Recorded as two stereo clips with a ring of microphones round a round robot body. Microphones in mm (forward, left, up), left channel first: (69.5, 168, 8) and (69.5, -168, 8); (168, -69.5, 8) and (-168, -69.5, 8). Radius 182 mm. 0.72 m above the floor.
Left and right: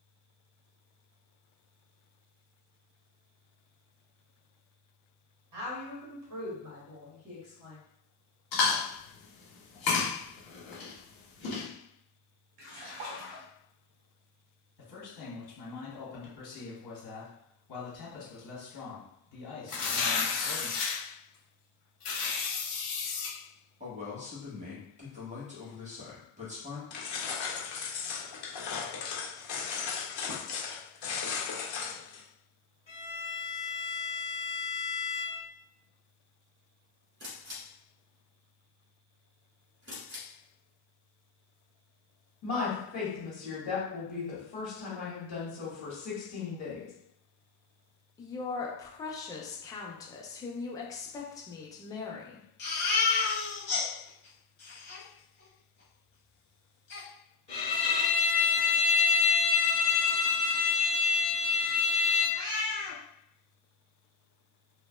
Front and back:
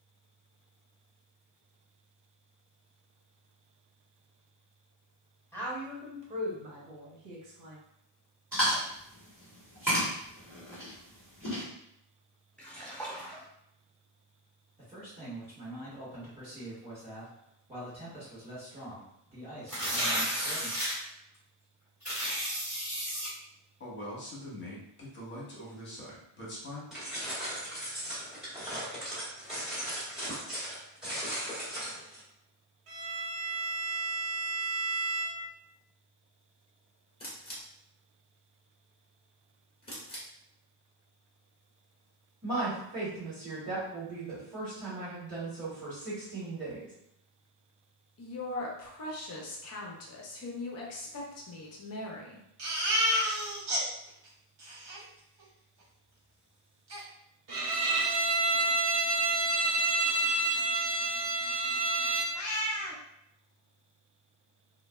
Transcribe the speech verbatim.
"How you've improved, my boy," he exclaimed. The first thing which my mind opened to perceive was that, while the tempest was less strong, the ice was more "Oh well," said the mate, "get the lights over this side. But Spot..." "My faith, monsieur, that will be the first time I have done so for sixteen days. Your precious countess, whom you expect me to marry."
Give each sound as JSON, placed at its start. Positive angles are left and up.
{"t": 5.5, "sound": "a woman speaking", "azimuth_deg": -80, "distance_m": 0.9}
{"t": 8.5, "sound": "chewing", "azimuth_deg": 100, "distance_m": 1.4}
{"t": 12.6, "sound": "a splash", "azimuth_deg": -85, "distance_m": 0.6}
{"t": 14.8, "sound": "a man speaking", "azimuth_deg": 110, "distance_m": 1.6}
{"t": 19.7, "sound": "tearing paper", "azimuth_deg": 100, "distance_m": 1.5}
{"t": 23.8, "sound": "a man speaking", "azimuth_deg": -35, "distance_m": 0.9}
{"t": 26.9, "sound": "keys jangling", "azimuth_deg": 90, "distance_m": 0.9}
{"t": 32.9, "sound": "a violin", "azimuth_deg": 165, "distance_m": 0.7}
{"t": 37.2, "sound": "a camera shutter", "azimuth_deg": -65, "distance_m": 1.2}
{"t": 42.4, "sound": "a woman speaking", "azimuth_deg": 110, "distance_m": 1.5}
{"t": 48.2, "sound": "a woman speaking", "azimuth_deg": 15, "distance_m": 0.6}
{"t": 52.6, "sound": "a baby crying", "azimuth_deg": 155, "distance_m": 1.1}
{"t": 57.5, "sound": "a violin", "azimuth_deg": 165, "distance_m": 1.1}
{"t": 62.4, "sound": "a cat meowing", "azimuth_deg": -30, "distance_m": 0.7}